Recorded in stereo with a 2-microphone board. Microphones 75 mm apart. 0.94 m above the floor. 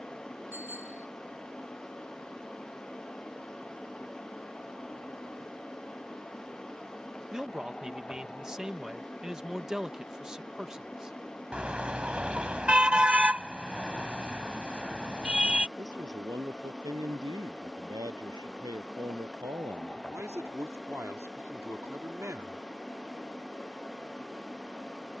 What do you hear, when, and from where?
0.5 s a bicycle bell: 25° right (ahead or behind)
7.3 s a man speaking: 10° right (ahead or behind)
11.5 s a car horn: 15° right (ahead or behind)
15.8 s a man speaking: 70° right (ahead or behind)
20.1 s a man speaking: 40° right (ahead or behind)